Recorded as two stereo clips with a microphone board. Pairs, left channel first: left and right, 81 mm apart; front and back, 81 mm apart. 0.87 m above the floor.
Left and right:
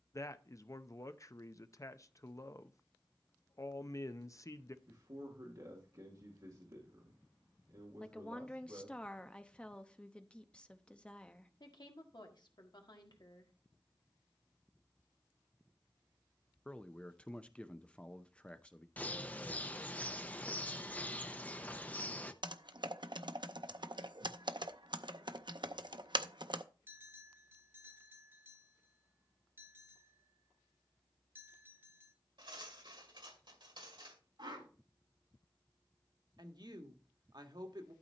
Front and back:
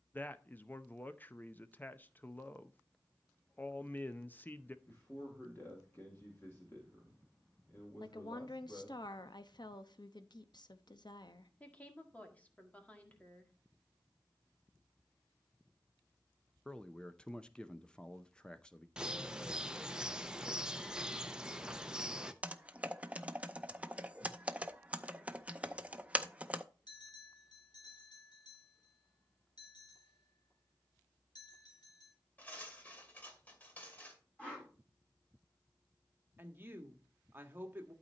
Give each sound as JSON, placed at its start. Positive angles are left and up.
{"t": 0.1, "sound": "a man speaking", "azimuth_deg": 60, "distance_m": 0.6}
{"t": 4.8, "sound": "a man speaking", "azimuth_deg": -60, "distance_m": 1.9}
{"t": 8.0, "sound": "a woman speaking", "azimuth_deg": 15, "distance_m": 0.8}
{"t": 11.6, "sound": "a woman speaking", "azimuth_deg": 70, "distance_m": 1.7}
{"t": 16.6, "sound": "a man speaking", "azimuth_deg": 50, "distance_m": 0.5}
{"t": 19.0, "sound": "a bird", "azimuth_deg": 115, "distance_m": 0.6}
{"t": 22.4, "sound": "typing on a keyboard", "azimuth_deg": -110, "distance_m": 0.6}
{"t": 26.9, "sound": "a bell", "azimuth_deg": -25, "distance_m": 3.0}
{"t": 32.4, "sound": "cutlery clinking", "azimuth_deg": -70, "distance_m": 2.0}
{"t": 34.4, "sound": "a whoosh", "azimuth_deg": -75, "distance_m": 5.5}
{"t": 36.4, "sound": "a woman speaking", "azimuth_deg": -120, "distance_m": 1.2}